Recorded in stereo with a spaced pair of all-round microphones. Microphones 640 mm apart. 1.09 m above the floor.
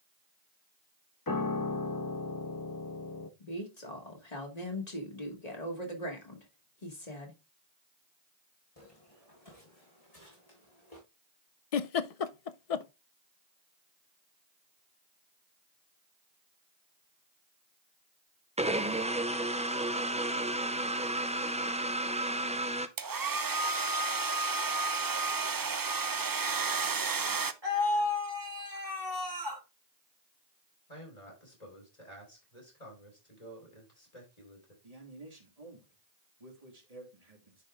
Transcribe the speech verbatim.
"Beats all how them two do get over the ground," he said. I am not disposed to ask this Congress to go into speculative... The ammunition only with which Ayrton had been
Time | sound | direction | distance
1.3 | a piano | 35° left (ahead or behind) | 0.6 m
3.4 | a woman speaking | 85° left | 2.5 m
8.8 | footsteps | 55° left (ahead or behind) | 3 m
11.7 | a giggle | 65° left (ahead or behind) | 0.6 m
18.6 | a blender | 10° right (ahead or behind) | 0.6 m
23.0 | a hair dryer | 35° right (ahead or behind) | 0.5 m
27.6 | a scream | 40° right (ahead or behind) | 3 m
30.9 | a man speaking | 85° left | 4.5 m
34.8 | a man speaking | 70° right (ahead or behind) | 2.5 m